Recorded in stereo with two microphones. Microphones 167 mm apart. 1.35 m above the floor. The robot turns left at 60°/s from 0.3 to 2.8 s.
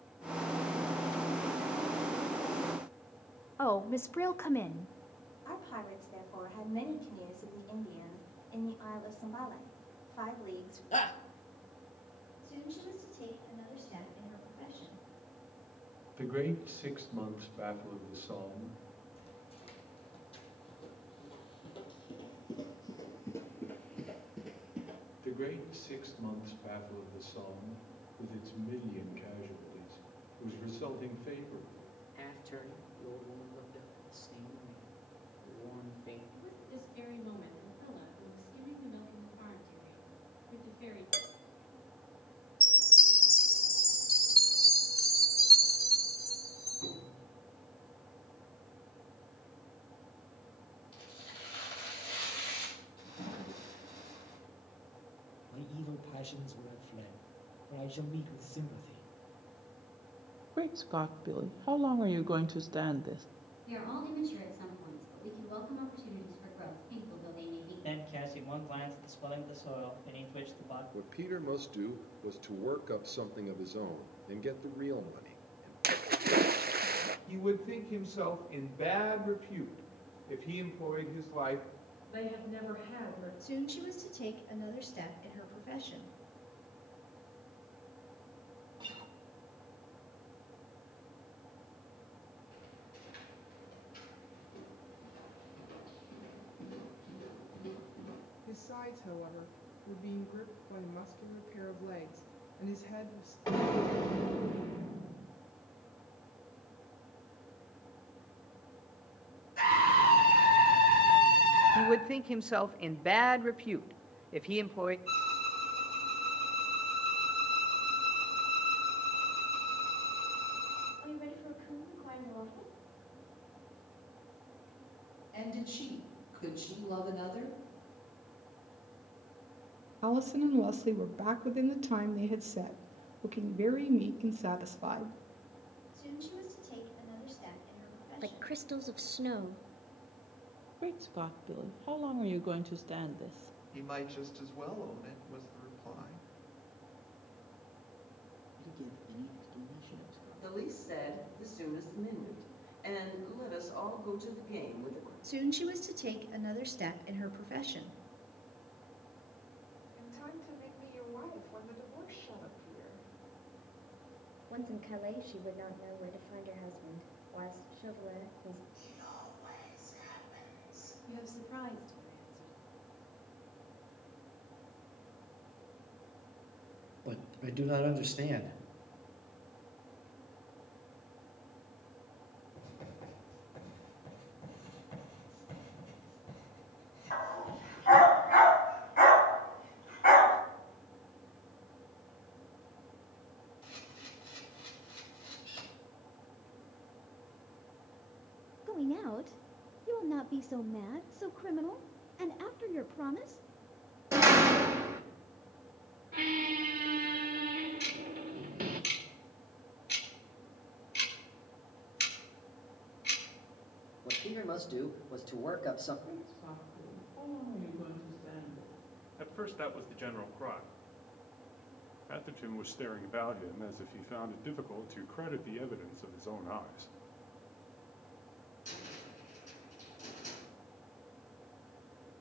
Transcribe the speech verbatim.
Oh, Miss Brill, come in. Our pirates, therefore, had many canoes with the Indian in the Isle of Sambale, five leagues. Ah! Soon she was to take another step in her profession. The great six months battle of the Somme. The great six months battle of the Somme, with its million casualties, was resulting favorably. After the old woman looked up at the same way, warm faint. It was at this very moment that Philip, who was skimming the milk in the farm dairy, heard the fairy. My evil passions will have fled, for I shall meet with sympathy. Great Scott, Billy, how long are you going to stand this? We are all immature at some points, but we can welcome opportunities for growth, painful though they may be. Then, casting one glance at the swelling of the soil, beneath which the bog... What Peter must do was to work up something of his own and get the real money. He would think himself in bad repute if he employed his life. They have never had her. Soon she was to take another step in her profession. His sides, however, were being gripped by a muscular pair of legs, and his head was... He would think himself in bad repute if he employed... Are you ready for a coup requiring a lot of it? And did she? Could she love another? Allison and Wesley were back within the time they had set, looking very meek and satisfied. Soon she was to take another step in her profession. Like crystals of snow. Great Scott, Billy, how long are you going to stand this? He might just as well own it, was the reply. Did he give any explanation of Scott? The least said, the soonest mended. And let us all go to the game with a... Soon she was to take another step in her profession. Time to make me your wife when the divorce shall appear. Once in Calais, she would not know where to find her husband, whilst Chauvelin was... It always happens. You have surprised her, answered. But I do not understand. Out? You will not be so mad, so criminal, and after your promise? What Peter must do was to work up something. How long are you going to stand it? At first that was the general cry. Atherton was staring about him as if he found it difficult to credit the evidence of his own eyes.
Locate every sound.
3.6 s a woman speaking: 15° left (ahead or behind), 0.6 m
5.5 s a woman speaking: 25° left (ahead or behind), 3.5 m
10.9 s a shout: 45° left (ahead or behind), 1.3 m
12.4 s a woman speaking: 40° left (ahead or behind), 3.5 m
16.2 s a man speaking: 10° right (ahead or behind), 2 m
19.2 s footsteps: 35° left (ahead or behind), 3.5 m; by 25.0 s 10° right (ahead or behind), 1.5 m
25.2 s a man speaking: 70° left (ahead or behind), 3.5 m
32.1 s a man speaking: 25° left (ahead or behind), 3.5 m
36.3 s a woman speaking: 70° left (ahead or behind), 8 m
41.1 s dishes clattering: 50° left (ahead or behind), 1.1 m
42.6 s a chime: 75° right (ahead or behind), 3 m
46.8 s a squeak: 20° left (ahead or behind), 7 m
50.9 s tearing paper: 30° left (ahead or behind), 8 m
53.0 s a splash: 75° left (ahead or behind), 7 m
55.5 s a man speaking: 35° left (ahead or behind), 1.9 m
60.6 s a woman speaking: 25° right (ahead or behind), 0.7 m
63.6 s a woman speaking: 70° left (ahead or behind), 9 m
67.8 s a man speaking: 45° left (ahead or behind), 2.5 m
70.9 s a man speaking: 80° right, 1.0 m
75.8 s a splash: 70° right (ahead or behind), 0.5 m
77.3 s a man speaking: 40° left (ahead or behind), 2.5 m
82.1 s a woman speaking: 65° left (ahead or behind), 6 m
83.4 s a woman speaking: 75° left (ahead or behind), 2.5 m
88.8 s a guitar: 30° right (ahead or behind), 1.6 m
92.5 s footsteps: 60° left (ahead or behind), 7.5 m
98.5 s a woman speaking: 75° left (ahead or behind), 1.1 m
103.5 s an explosion: 25° left (ahead or behind), 3.5 m
109.6 s a scream: 60° left (ahead or behind), 6 m
111.8 s a man speaking: 5° right (ahead or behind), 0.5 m
115.1 s a violin: 40° left (ahead or behind), 6.5 m
121.0 s a woman speaking: 50° left (ahead or behind), 8.5 m
125.3 s a woman speaking: 65° left (ahead or behind), 6 m
130.0 s a woman speaking: 40° right (ahead or behind), 1.2 m
135.9 s a woman speaking: 30° left (ahead or behind), 7.5 m
138.2 s a woman speaking: 80° right, 0.7 m
140.8 s a woman speaking: 40° right (ahead or behind), 0.8 m
143.7 s a woman speaking: 5° left (ahead or behind), 2.5 m
148.6 s a man speaking: 25° right (ahead or behind), 2.5 m
150.4 s a woman speaking: 75° left (ahead or behind), 6 m
155.2 s a woman speaking: 75° right (ahead or behind), 1.1 m
159.9 s a woman speaking: 15° left (ahead or behind), 4 m
164.5 s a woman speaking: 55° right (ahead or behind), 1.5 m
168.7 s whispering: 85° left, 4 m
171.1 s a woman speaking: 20° left (ahead or behind), 3 m
177.1 s a man speaking: 65° right (ahead or behind), 1.6 m
182.6 s writing: 35° left (ahead or behind), 9 m
187.1 s a dog barking: 55° left (ahead or behind), 4 m
193.6 s a camera shutter: 30° left (ahead or behind), 7.5 m
198.7 s a woman speaking: centre (ahead or behind), 0.5 m
204.1 s a door slam: 15° right (ahead or behind), 1.3 m
206.1 s a squeak: 60° right (ahead or behind), 1.6 m
207.8 s ticking: 85° left, 2 m
214.1 s a man speaking: 30° left (ahead or behind), 2 m
216.1 s a woman speaking: 30° left (ahead or behind), 5.5 m
219.2 s a man speaking: 10° left (ahead or behind), 2 m
222.1 s a man speaking: 15° left (ahead or behind), 1.2 m
228.7 s a cupboard door: 50° left (ahead or behind), 6 m